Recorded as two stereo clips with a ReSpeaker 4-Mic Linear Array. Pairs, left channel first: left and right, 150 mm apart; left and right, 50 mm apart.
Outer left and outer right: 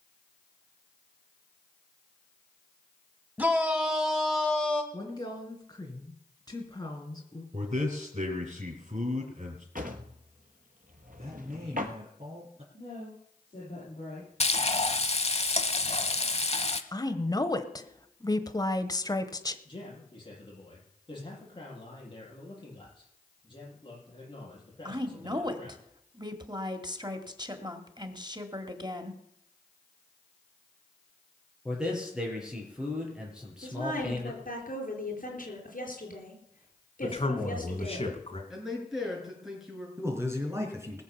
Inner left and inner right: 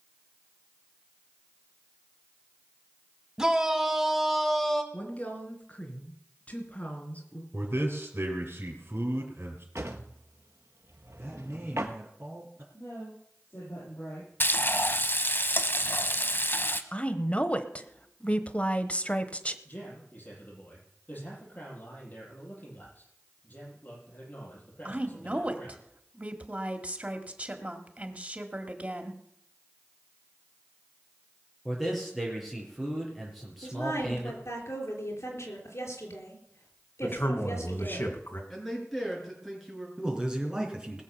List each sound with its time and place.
3.4 s a shout: 20° right (ahead or behind), 1.9 m; by 4.8 s centre (ahead or behind), 1.5 m
4.9 s a woman speaking: 25° left (ahead or behind), 3.5 m
7.5 s a man speaking: 55° right (ahead or behind), 3 m
9.8 s a drawer: 70° right (ahead or behind), 1.5 m
11.2 s a man speaking: 45° right (ahead or behind), 3.5 m
12.7 s a woman speaking: 55° left (ahead or behind), 9 m
14.4 s frying: 45° left (ahead or behind), 0.8 m
16.9 s a woman speaking: 25° left (ahead or behind), 1.1 m
19.6 s a man speaking: 35° left (ahead or behind), 7.5 m
24.9 s a woman speaking: 30° right (ahead or behind), 1.7 m
31.6 s a man speaking: 5° right (ahead or behind), 5 m
33.6 s a woman speaking: 65° left (ahead or behind), 5 m
37.0 s a man speaking: 40° left (ahead or behind), 3.5 m
38.5 s a man speaking: 5° right (ahead or behind), 5.5 m
40.0 s a man speaking: 20° right (ahead or behind), 3.5 m